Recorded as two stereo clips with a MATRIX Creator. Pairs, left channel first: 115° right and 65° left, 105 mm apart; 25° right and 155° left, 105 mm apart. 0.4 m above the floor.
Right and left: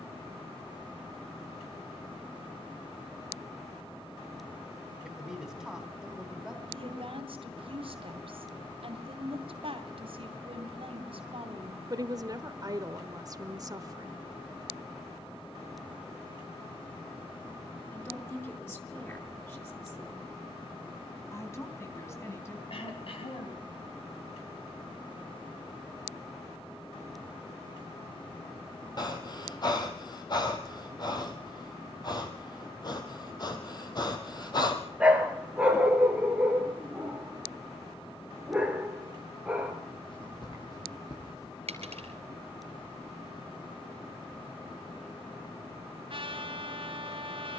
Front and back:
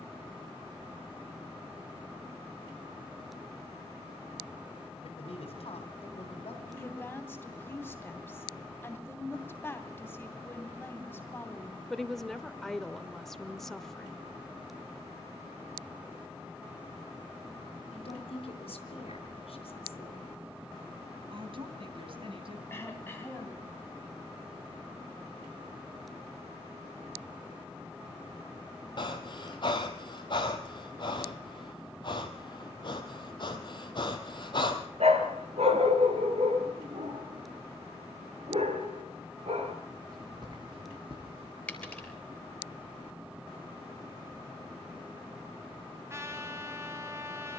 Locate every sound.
5.0 s a man speaking: 25° right, 3 m
6.7 s a woman speaking: 45° left, 3 m
11.9 s a woman speaking: 65° left, 1.0 m
17.9 s a woman speaking: 45° right, 4 m
21.3 s a woman speaking: 175° right, 3.5 m
22.7 s throat clearing: 90° right, 3 m
29.0 s breathing: 65° right, 2.5 m
35.0 s a dog barking: 145° left, 2 m
40.1 s footsteps: 150° right, 6.5 m; by 41.5 s 170° right, 5.5 m
41.7 s a dropped coin: 60° left, 3.5 m
46.1 s a trumpet: 95° left, 1.7 m